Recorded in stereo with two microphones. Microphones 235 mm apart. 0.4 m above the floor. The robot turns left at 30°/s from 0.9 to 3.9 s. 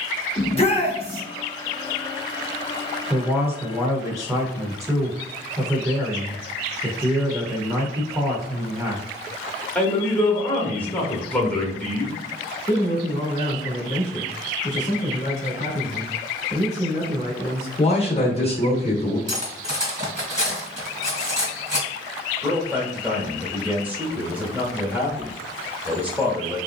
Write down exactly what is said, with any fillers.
Yes! There was the wild excitement, too, of the daring, the fear that they might be caught in the act. I'm the leader of armies, not a plundering thief. Didn't really go around for adventure, which is something that that's happening to me. It makes me nothing like this. Why should I dislocate the wood? Earl thanked Diamond and began super as if nothing had happened, but his father let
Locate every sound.
0.4 s a shout: 25° left (ahead or behind), 0.8 m
3.1 s a man speaking: 5° right (ahead or behind), 0.8 m; by 9.0 s 15° right (ahead or behind), 0.8 m
9.8 s a man speaking: 5° left (ahead or behind), 1.1 m
12.7 s a man speaking: 30° left (ahead or behind), 1.5 m
17.8 s a man speaking: 25° left (ahead or behind), 0.9 m
19.3 s cutlery clinking: 30° right (ahead or behind), 1.9 m
22.4 s a man speaking: 5° right (ahead or behind), 1.5 m